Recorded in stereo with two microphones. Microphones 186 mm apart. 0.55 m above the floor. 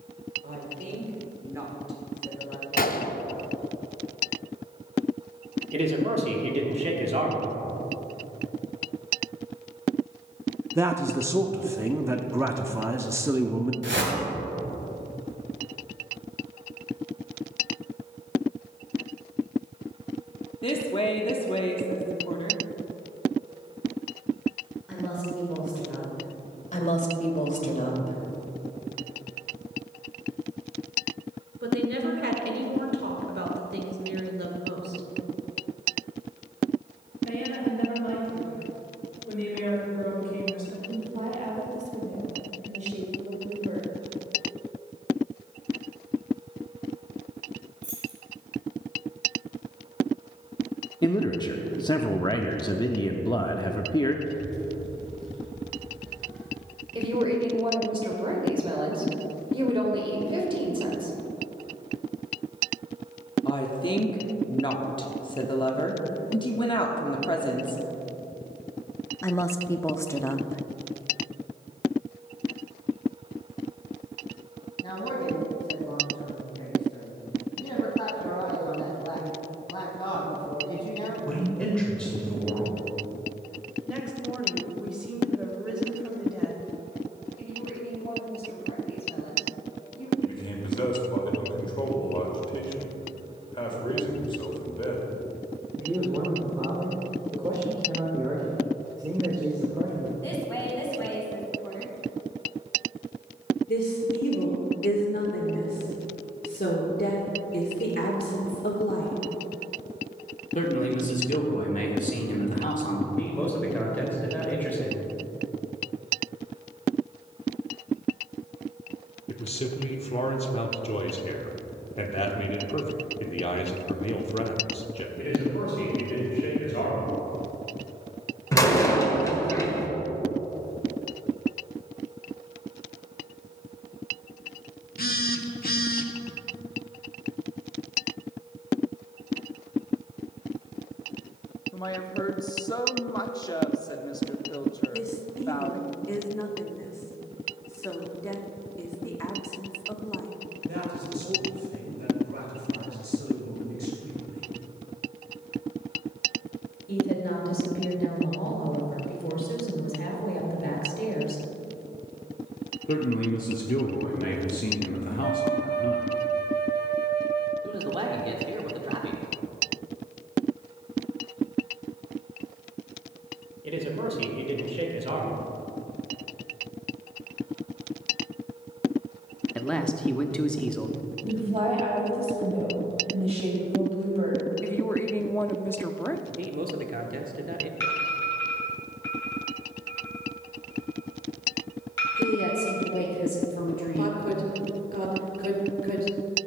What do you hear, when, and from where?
0.4 s a woman speaking: 55° right (ahead or behind), 2.5 m; by 2.7 s 20° left (ahead or behind), 2.5 m
2.8 s a gunshot: 50° left (ahead or behind), 0.6 m
5.7 s a man speaking: 35° right (ahead or behind), 1.5 m
10.8 s a man speaking: 15° right (ahead or behind), 0.6 m
13.8 s a whoosh: 80° right, 2 m
20.6 s a woman speaking: 30° left (ahead or behind), 1.0 m
24.9 s a woman speaking: 5° right (ahead or behind), 2.5 m
26.7 s a woman speaking: 40° left (ahead or behind), 1.7 m
31.6 s a woman speaking: 65° right (ahead or behind), 1.7 m
37.2 s a woman speaking: 50° left (ahead or behind), 2.5 m
40.9 s a woman speaking: 40° right (ahead or behind), 2.5 m
47.8 s keys jangling: 65° right (ahead or behind), 3 m
51.0 s a man speaking: 25° left (ahead or behind), 0.6 m
54.2 s a child speaking: centre (ahead or behind), 1.7 m
57.0 s a woman speaking: 25° right (ahead or behind), 2 m
63.5 s a woman speaking: 25° left (ahead or behind), 1.2 m
69.2 s a woman speaking: 15° left (ahead or behind), 0.6 m
74.8 s a man speaking: 25° left (ahead or behind), 3.5 m
81.2 s a man speaking: 5° left (ahead or behind), 2 m
83.8 s a woman speaking: 5° right (ahead or behind), 2.5 m
87.4 s a woman speaking: 35° left (ahead or behind), 3.5 m
90.2 s a man speaking: 25° left (ahead or behind), 2 m
95.8 s a man speaking: 20° right (ahead or behind), 1.5 m
100.2 s a woman speaking: 10° left (ahead or behind), 3.5 m
103.7 s a woman speaking: 50° left (ahead or behind), 1.5 m
110.5 s a man speaking: 45° left (ahead or behind), 1.8 m
113.1 s a man speaking: 10° left (ahead or behind), 3 m
119.3 s a man speaking: 35° left (ahead or behind), 1.2 m
125.2 s a man speaking: 45° left (ahead or behind), 2.5 m
128.5 s a door slam: 20° left (ahead or behind), 1.3 m
135.0 s a phone buzzing: 55° left (ahead or behind), 0.9 m
141.7 s a woman speaking: 20° left (ahead or behind), 0.7 m
144.9 s a woman speaking: 15° left (ahead or behind), 1.1 m
150.7 s a man speaking: 65° right (ahead or behind), 3 m
156.9 s a woman speaking: 55° left (ahead or behind), 2 m
162.9 s a man speaking: 50° left (ahead or behind), 0.9 m
165.2 s a flute: 60° left (ahead or behind), 0.8 m
167.6 s a man speaking: 30° right (ahead or behind), 1.0 m
173.6 s a man speaking: 35° right (ahead or behind), 1.4 m
179.6 s a man speaking: 5° left (ahead or behind), 0.8 m
181.2 s a woman speaking: 35° right (ahead or behind), 3 m
184.6 s a woman speaking: 10° left (ahead or behind), 0.6 m
186.3 s a man speaking: 50° right (ahead or behind), 1.1 m
187.8 s an alarm: 15° left (ahead or behind), 4 m
192.2 s a woman speaking: 50° left (ahead or behind), 1.3 m
194.0 s a woman speaking: 50° right (ahead or behind), 2 m